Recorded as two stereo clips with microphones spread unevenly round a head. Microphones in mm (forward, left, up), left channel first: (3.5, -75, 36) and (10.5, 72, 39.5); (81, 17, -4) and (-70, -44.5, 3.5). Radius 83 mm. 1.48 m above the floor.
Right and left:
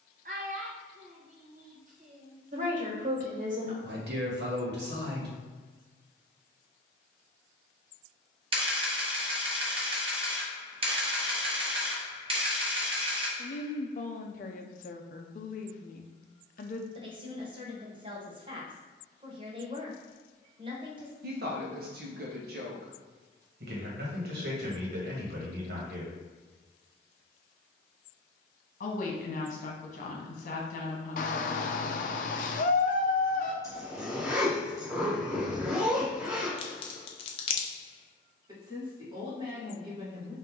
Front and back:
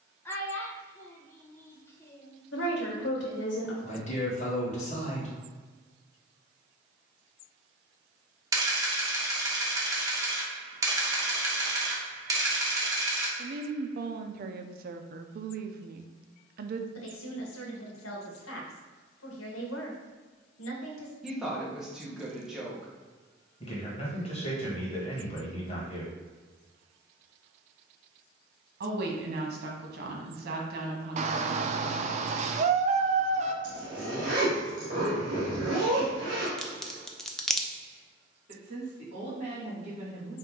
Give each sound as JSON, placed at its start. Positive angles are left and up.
{"t": 0.2, "sound": "a child speaking", "azimuth_deg": 95, "distance_m": 0.8}
{"t": 2.5, "sound": "a woman speaking", "azimuth_deg": 50, "distance_m": 1.5}
{"t": 3.8, "sound": "a man speaking", "azimuth_deg": 75, "distance_m": 1.3}
{"t": 8.5, "sound": "a camera shutter", "azimuth_deg": 135, "distance_m": 1.1}
{"t": 13.4, "sound": "a woman speaking", "azimuth_deg": -130, "distance_m": 0.5}
{"t": 16.9, "sound": "a woman speaking", "azimuth_deg": 30, "distance_m": 1.1}
{"t": 21.2, "sound": "a woman speaking", "azimuth_deg": 115, "distance_m": 1.0}
{"t": 23.6, "sound": "a man speaking", "azimuth_deg": 80, "distance_m": 1.4}
{"t": 28.8, "sound": "a woman speaking", "azimuth_deg": -135, "distance_m": 1.1}
{"t": 31.2, "sound": "a shout", "azimuth_deg": -125, "distance_m": 0.5}
{"t": 33.6, "sound": "a zipper", "azimuth_deg": 155, "distance_m": 1.7}
{"t": 36.6, "sound": "a crack", "azimuth_deg": -65, "distance_m": 0.5}
{"t": 38.5, "sound": "a woman speaking", "azimuth_deg": 150, "distance_m": 2.0}